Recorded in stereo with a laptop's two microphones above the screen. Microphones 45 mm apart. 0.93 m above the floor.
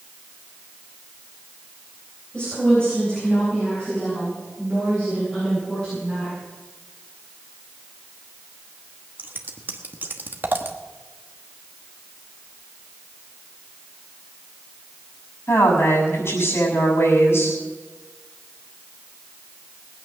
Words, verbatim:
This coincidence cannot be accidental, nor is it an unimportant matter. How, then, could you stand our ways?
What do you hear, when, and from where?
2.3 s a woman speaking: 20° left (ahead or behind), 4.5 m; by 6.4 s 15° left (ahead or behind), 10 m
9.2 s scissors: 50° right (ahead or behind), 1.0 m
15.5 s a woman speaking: 70° left (ahead or behind), 6 m